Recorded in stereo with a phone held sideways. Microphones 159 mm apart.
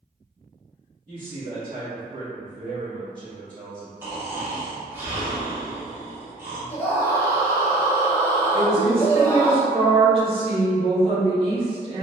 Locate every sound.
1.1 s a man speaking: 55° right (ahead or behind), 1.4 m
4.0 s snoring: 10° right (ahead or behind), 0.9 m
6.7 s a scream: 10° left (ahead or behind), 0.6 m
8.5 s a woman speaking: 35° right (ahead or behind), 1.2 m